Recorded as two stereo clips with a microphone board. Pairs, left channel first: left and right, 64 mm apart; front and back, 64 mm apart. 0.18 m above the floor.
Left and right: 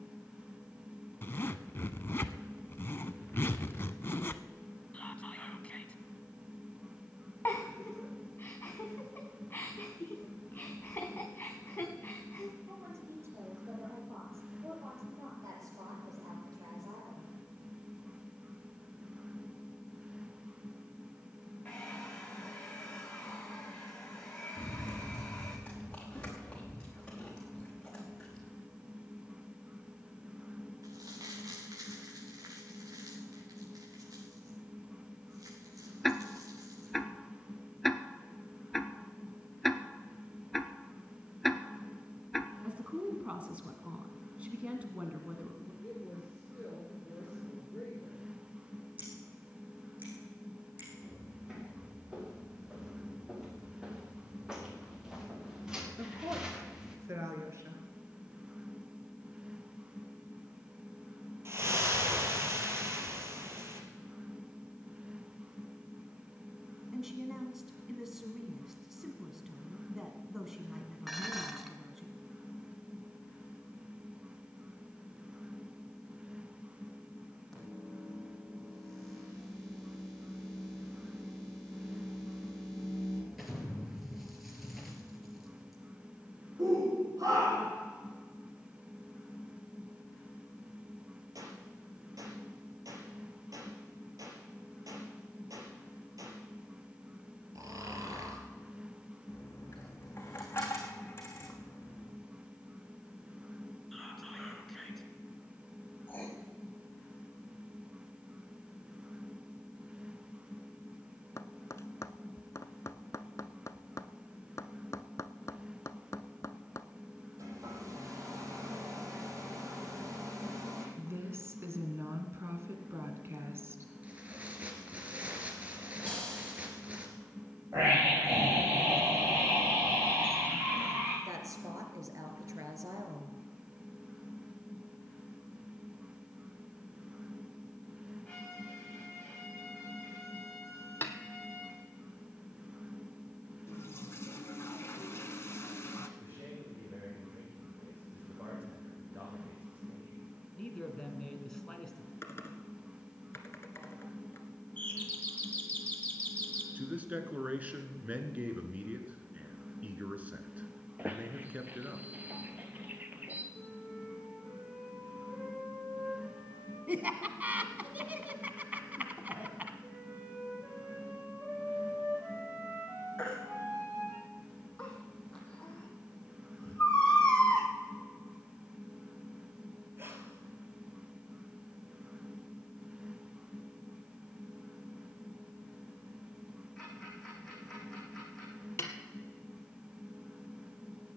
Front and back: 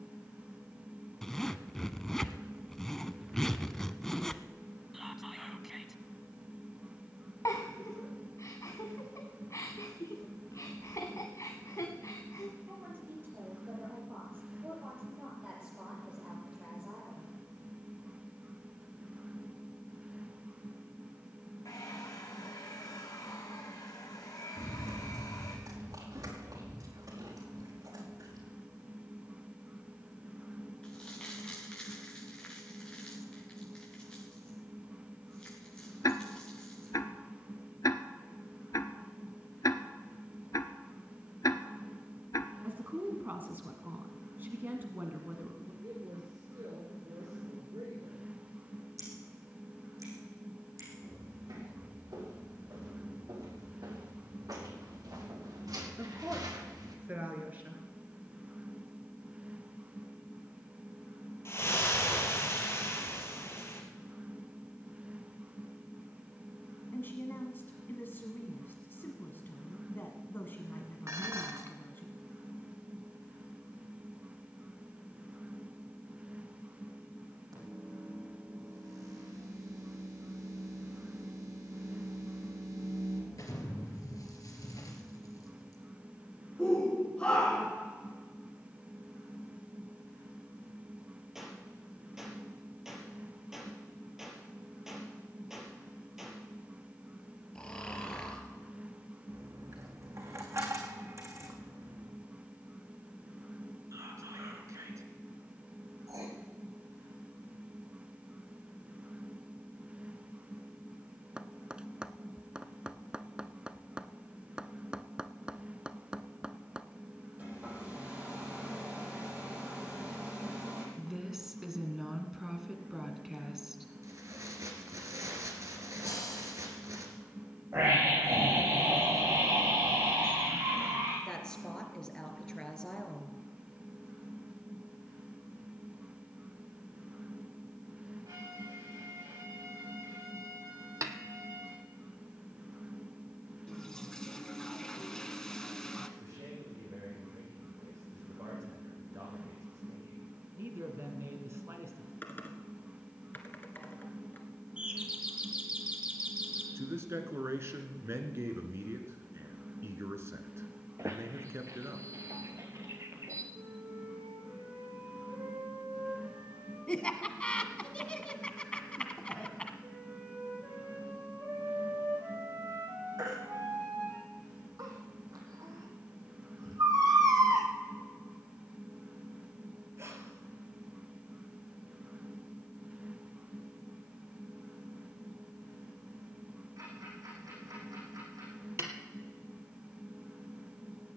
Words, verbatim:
I want to be told by the old boss or ought not that spot get Alcatraz Island? As the cooling process went on, she began to wonder whether it was still ready. Of course, said Alyosha. And she announced in the serenest, simplest tone that, though she might never marry Mister Roger, is a non-profit broadcast. That spot is Alcatraz Island. Neither of them made the slightest. To this declaration, men gave immediate and eager assent, and they have kept it up.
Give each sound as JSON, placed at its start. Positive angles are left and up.
{"t": 1.2, "sound": "a zipper", "azimuth_deg": 80, "distance_m": 0.7}
{"t": 4.9, "sound": "whispering", "azimuth_deg": 105, "distance_m": 1.1}
{"t": 7.5, "sound": "a giggle", "azimuth_deg": 35, "distance_m": 3.5}
{"t": 12.7, "sound": "a woman speaking", "azimuth_deg": -125, "distance_m": 5.5}
{"t": 15.4, "sound": "a woman speaking", "azimuth_deg": -110, "distance_m": 7.0}
{"t": 21.6, "sound": "a hair dryer", "azimuth_deg": 25, "distance_m": 3.5}
{"t": 24.6, "sound": "running footsteps", "azimuth_deg": 160, "distance_m": 4.5}
{"t": 30.8, "sound": "crumpling", "azimuth_deg": -75, "distance_m": 5.0}
{"t": 36.0, "sound": "ticking", "azimuth_deg": 5, "distance_m": 0.8}
{"t": 42.6, "sound": "a woman speaking", "azimuth_deg": -140, "distance_m": 1.3}
{"t": 45.8, "sound": "a woman speaking", "azimuth_deg": 165, "distance_m": 7.5}
{"t": 49.0, "sound": "scissors", "azimuth_deg": -150, "distance_m": 7.0}
{"t": 51.0, "sound": "footsteps", "azimuth_deg": -165, "distance_m": 7.5}
{"t": 56.0, "sound": "a woman speaking", "azimuth_deg": -120, "distance_m": 2.5}
{"t": 61.5, "sound": "a splash", "azimuth_deg": -45, "distance_m": 3.0}
{"t": 66.9, "sound": "a woman speaking", "azimuth_deg": -10, "distance_m": 1.3}
{"t": 71.1, "sound": "dishes clattering", "azimuth_deg": -175, "distance_m": 1.3}
{"t": 77.5, "sound": "a microwave", "azimuth_deg": 175, "distance_m": 7.0}
{"t": 83.3, "sound": "an explosion", "azimuth_deg": 0, "distance_m": 3.0}
{"t": 86.6, "sound": "a shout", "azimuth_deg": -75, "distance_m": 6.5}
{"t": 91.3, "sound": "a gunshot", "azimuth_deg": -95, "distance_m": 4.0}
{"t": 97.5, "sound": "snoring", "azimuth_deg": -75, "distance_m": 2.5}
{"t": 99.3, "sound": "a dropped coin", "azimuth_deg": 145, "distance_m": 3.0}
{"t": 103.9, "sound": "whispering", "azimuth_deg": 180, "distance_m": 3.0}
{"t": 106.1, "sound": "writing", "azimuth_deg": 155, "distance_m": 5.5}
{"t": 111.4, "sound": "tapping", "azimuth_deg": 110, "distance_m": 0.5}
{"t": 117.4, "sound": "a hair dryer", "azimuth_deg": -115, "distance_m": 6.0}
{"t": 121.0, "sound": "a woman speaking", "azimuth_deg": -100, "distance_m": 2.0}
{"t": 124.0, "sound": "tearing paper", "azimuth_deg": -150, "distance_m": 3.0}
{"t": 126.1, "sound": "frying", "azimuth_deg": 15, "distance_m": 5.5}
{"t": 127.7, "sound": "a scream", "azimuth_deg": -135, "distance_m": 8.5}
{"t": 131.2, "sound": "a woman speaking", "azimuth_deg": -75, "distance_m": 2.5}
{"t": 138.2, "sound": "a violin", "azimuth_deg": 170, "distance_m": 8.0}
{"t": 141.0, "sound": "a snare drum", "azimuth_deg": 145, "distance_m": 1.0}
{"t": 143.7, "sound": "a toilet flushing", "azimuth_deg": 75, "distance_m": 1.3}
{"t": 146.2, "sound": "a man speaking", "azimuth_deg": -150, "distance_m": 8.0}
{"t": 150.6, "sound": "a man speaking", "azimuth_deg": 170, "distance_m": 2.0}
{"t": 152.2, "sound": "typing on a keyboard", "azimuth_deg": 50, "distance_m": 1.5}
{"t": 154.8, "sound": "a doorbell", "azimuth_deg": 130, "distance_m": 2.0}
{"t": 156.8, "sound": "a man speaking", "azimuth_deg": -145, "distance_m": 1.7}
{"t": 161.0, "sound": "a squeak", "azimuth_deg": -145, "distance_m": 1.4}
{"t": 163.6, "sound": "a flute", "azimuth_deg": 170, "distance_m": 9.5}
{"t": 166.9, "sound": "laughter", "azimuth_deg": -55, "distance_m": 1.6}
{"t": 169.8, "sound": "a flute", "azimuth_deg": -135, "distance_m": 6.0}
{"t": 173.2, "sound": "a baby crying", "azimuth_deg": 165, "distance_m": 3.0}
{"t": 180.0, "sound": "breathing", "azimuth_deg": -135, "distance_m": 1.7}
{"t": 186.8, "sound": "ticking", "azimuth_deg": 180, "distance_m": 9.0}
{"t": 188.8, "sound": "a snare drum", "azimuth_deg": 140, "distance_m": 1.9}